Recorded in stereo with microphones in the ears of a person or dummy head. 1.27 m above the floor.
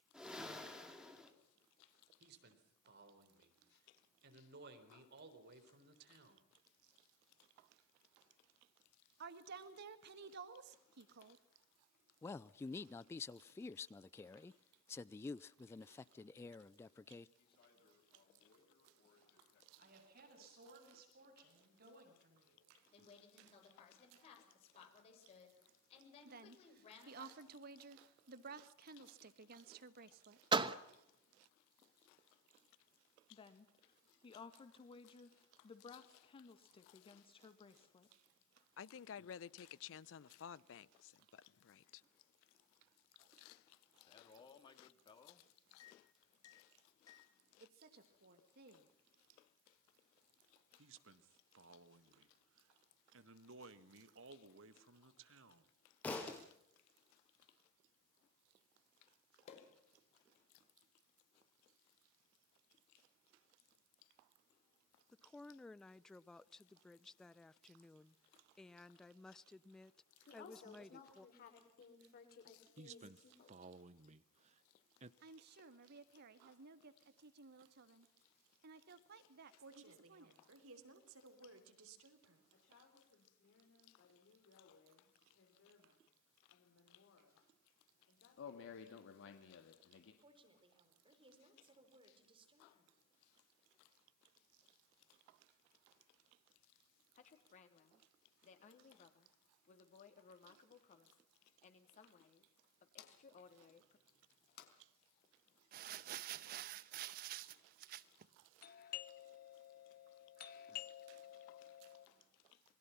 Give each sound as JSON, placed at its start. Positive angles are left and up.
{"t": 0.1, "sound": "a whoosh", "side_deg": 0, "distance_m": 3.5}
{"t": 2.2, "sound": "a man speaking", "side_deg": -60, "distance_m": 4.0}
{"t": 9.2, "sound": "a woman speaking", "side_deg": -65, "distance_m": 1.3}
{"t": 12.2, "sound": "a man speaking", "side_deg": 15, "distance_m": 0.6}
{"t": 17.4, "sound": "a man speaking", "side_deg": 60, "distance_m": 7.0}
{"t": 19.8, "sound": "a woman speaking", "side_deg": -55, "distance_m": 9.0}
{"t": 22.9, "sound": "a woman speaking", "side_deg": 35, "distance_m": 7.0}
{"t": 26.2, "sound": "a woman speaking", "side_deg": -55, "distance_m": 1.3}
{"t": 30.5, "sound": "a door slam", "side_deg": -30, "distance_m": 1.1}
{"t": 33.3, "sound": "a woman speaking", "side_deg": 35, "distance_m": 1.7}
{"t": 38.8, "sound": "a woman speaking", "side_deg": 70, "distance_m": 0.8}
{"t": 43.9, "sound": "a man speaking", "side_deg": 30, "distance_m": 2.5}
{"t": 45.8, "sound": "a microwave", "side_deg": 25, "distance_m": 1.8}
{"t": 47.6, "sound": "a woman speaking", "side_deg": -55, "distance_m": 2.0}
{"t": 50.8, "sound": "a man speaking", "side_deg": -75, "distance_m": 1.6}
{"t": 56.0, "sound": "a thud", "side_deg": 10, "distance_m": 3.5}
{"t": 59.5, "sound": "a pop", "side_deg": 40, "distance_m": 4.5}
{"t": 65.1, "sound": "a woman speaking", "side_deg": 5, "distance_m": 0.6}
{"t": 70.3, "sound": "a woman speaking", "side_deg": 60, "distance_m": 5.5}
{"t": 72.8, "sound": "a man speaking", "side_deg": -40, "distance_m": 0.6}
{"t": 75.2, "sound": "a woman speaking", "side_deg": -60, "distance_m": 1.6}
{"t": 79.6, "sound": "a woman speaking", "side_deg": -90, "distance_m": 3.5}
{"t": 82.5, "sound": "a woman speaking", "side_deg": 80, "distance_m": 4.0}
{"t": 88.4, "sound": "a man speaking", "side_deg": 75, "distance_m": 1.9}
{"t": 90.2, "sound": "a woman speaking", "side_deg": -30, "distance_m": 4.5}
{"t": 97.2, "sound": "a woman speaking", "side_deg": 45, "distance_m": 3.0}
{"t": 103.0, "sound": "a drawer", "side_deg": 60, "distance_m": 4.5}
{"t": 105.7, "sound": "crumpling", "side_deg": -45, "distance_m": 0.6}
{"t": 108.6, "sound": "a doorbell", "side_deg": 55, "distance_m": 1.4}